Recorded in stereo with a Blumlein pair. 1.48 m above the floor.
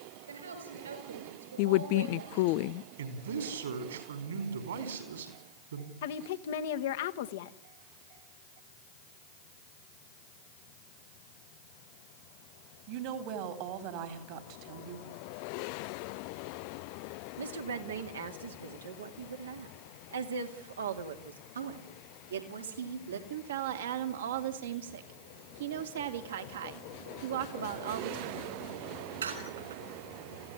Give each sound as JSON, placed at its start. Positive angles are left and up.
{"t": 0.3, "sound": "a woman speaking", "azimuth_deg": -70, "distance_m": 7.5}
{"t": 1.6, "sound": "a woman speaking", "azimuth_deg": 45, "distance_m": 0.6}
{"t": 3.0, "sound": "a man speaking", "azimuth_deg": -65, "distance_m": 5.0}
{"t": 6.0, "sound": "a woman speaking", "azimuth_deg": 55, "distance_m": 1.7}
{"t": 12.9, "sound": "a woman speaking", "azimuth_deg": -50, "distance_m": 3.0}
{"t": 17.4, "sound": "a woman speaking", "azimuth_deg": -70, "distance_m": 2.5}
{"t": 21.6, "sound": "a woman speaking", "azimuth_deg": -70, "distance_m": 4.0}
{"t": 23.3, "sound": "a woman speaking", "azimuth_deg": -60, "distance_m": 2.5}
{"t": 29.2, "sound": "a squeak", "azimuth_deg": -70, "distance_m": 6.0}